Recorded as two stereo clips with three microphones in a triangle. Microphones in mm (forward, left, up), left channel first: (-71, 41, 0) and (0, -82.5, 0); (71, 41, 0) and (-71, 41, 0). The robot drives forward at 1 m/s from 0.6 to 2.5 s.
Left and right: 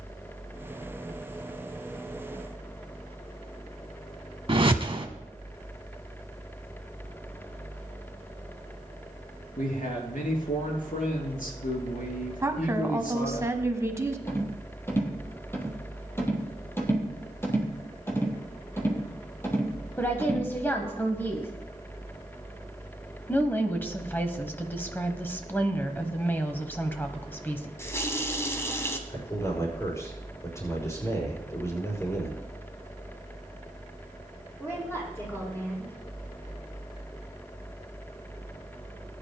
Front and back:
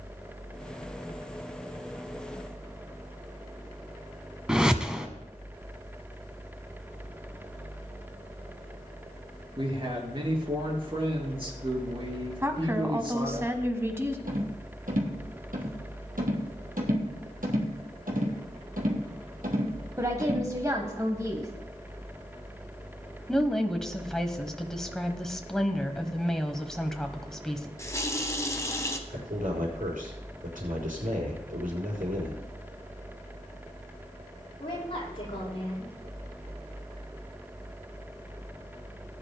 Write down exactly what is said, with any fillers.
We had many foreign friends who we Proctor eagerly although sought out. sadly reduced But I gave Mister Young's own views. No language suffices to describe the splendor of the males of some tropical species. I pulled out my purse, but to my dismay, there was nothing in it. We're in luck, Dick, old man.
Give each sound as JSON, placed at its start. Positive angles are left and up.
{"t": 4.5, "sound": "a whoosh", "azimuth_deg": -95, "distance_m": 1.0}
{"t": 9.6, "sound": "a man speaking", "azimuth_deg": 130, "distance_m": 3.5}
{"t": 12.4, "sound": "a woman speaking", "azimuth_deg": -120, "distance_m": 1.4}
{"t": 14.3, "sound": "a rattle", "azimuth_deg": -165, "distance_m": 2.5}
{"t": 20.0, "sound": "a woman speaking", "azimuth_deg": 170, "distance_m": 1.2}
{"t": 23.3, "sound": "a woman speaking", "azimuth_deg": 80, "distance_m": 1.0}
{"t": 27.8, "sound": "a running tap", "azimuth_deg": 60, "distance_m": 1.1}
{"t": 29.1, "sound": "a man speaking", "azimuth_deg": -170, "distance_m": 5.5}
{"t": 34.6, "sound": "a woman speaking", "azimuth_deg": 50, "distance_m": 6.5}